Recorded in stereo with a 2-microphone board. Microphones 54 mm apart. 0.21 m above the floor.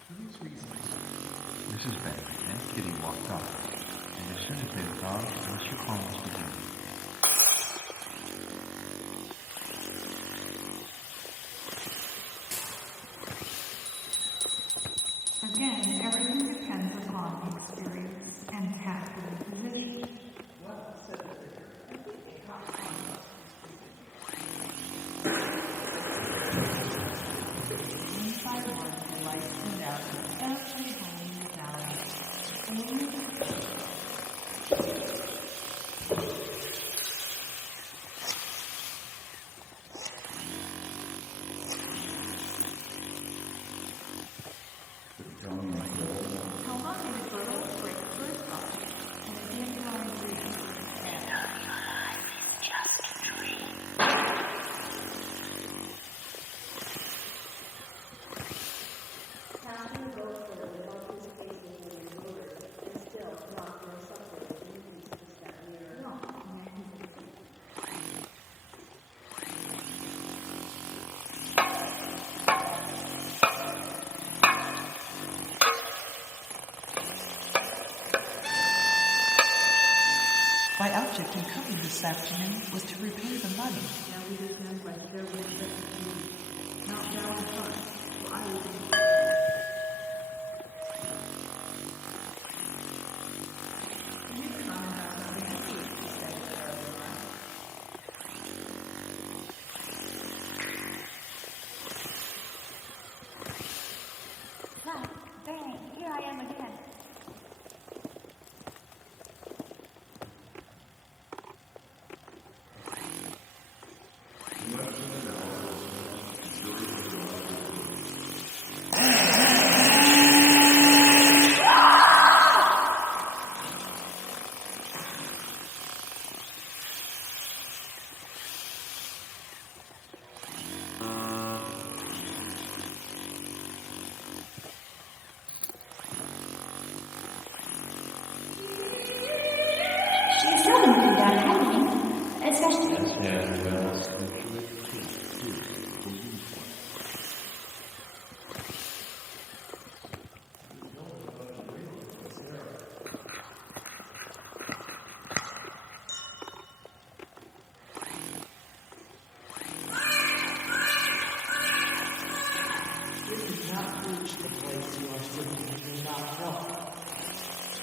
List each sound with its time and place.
0.1 s a man speaking: 20° left (ahead or behind), 2 m; by 1.6 s 25° right (ahead or behind), 2 m
1.7 s a man speaking: 25° left (ahead or behind), 1.1 m
7.2 s breaking glass: 40° right (ahead or behind), 1.9 m
12.5 s dishes clattering: 10° right (ahead or behind), 3 m
13.8 s a bicycle bell: 10° left (ahead or behind), 5.5 m
15.4 s a woman speaking: 40° right (ahead or behind), 2.5 m
20.6 s a woman speaking: 70° left (ahead or behind), 4.5 m
25.2 s crushing: 55° right (ahead or behind), 1.8 m
28.0 s a woman speaking: 45° right (ahead or behind), 1.7 m
33.4 s a whoosh: 30° left (ahead or behind), 2 m
36.8 s a pop: 35° left (ahead or behind), 6.5 m
38.2 s scissors: 80° left, 1.4 m
42.4 s a dropped coin: 80° right, 0.9 m
45.2 s a man speaking: 55° right (ahead or behind), 3.5 m
46.6 s a woman speaking: 20° right (ahead or behind), 1.8 m
51.1 s whispering: 25° left (ahead or behind), 1.0 m
54.0 s a clap: 30° left (ahead or behind), 7 m
59.6 s a woman speaking: 75° right (ahead or behind), 4.5 m
65.9 s a woman speaking: 55° right (ahead or behind), 3 m
71.6 s tapping: 25° right (ahead or behind), 0.5 m
78.4 s a violin: 15° left (ahead or behind), 0.5 m
80.8 s a woman speaking: 5° right (ahead or behind), 1.2 m
84.1 s a woman speaking: 30° left (ahead or behind), 2 m
88.9 s a chime: 45° left (ahead or behind), 0.6 m
94.3 s a woman speaking: 15° right (ahead or behind), 3 m
100.6 s a finger snap: 55° left (ahead or behind), 4.5 m
104.7 s a woman speaking: 30° left (ahead or behind), 1.2 m
110.2 s a cupboard door: 60° left (ahead or behind), 2.5 m
114.6 s a man speaking: 30° right (ahead or behind), 2.5 m
118.9 s a drill: 60° right (ahead or behind), 3.5 m
121.6 s a scream: 50° left (ahead or behind), 2.5 m
124.9 s chopping: 65° left (ahead or behind), 6 m
131.0 s a buzzer: 55° left (ahead or behind), 2 m
135.5 s a dropped coin: 20° right (ahead or behind), 0.6 m
138.5 s singing: 55° right (ahead or behind), 4.5 m
140.3 s a woman speaking: 30° left (ahead or behind), 4.5 m
142.8 s a man speaking: 20° left (ahead or behind), 4.5 m
144.2 s a man speaking: 50° left (ahead or behind), 1.7 m
150.6 s a man speaking: 80° left, 7.5 m
153.1 s scissors: 30° right (ahead or behind), 1.0 m
156.1 s a clink: 65° left (ahead or behind), 3.5 m
159.9 s a baby crying: 85° left, 6.5 m
163.3 s a woman speaking: 5° left (ahead or behind), 4.5 m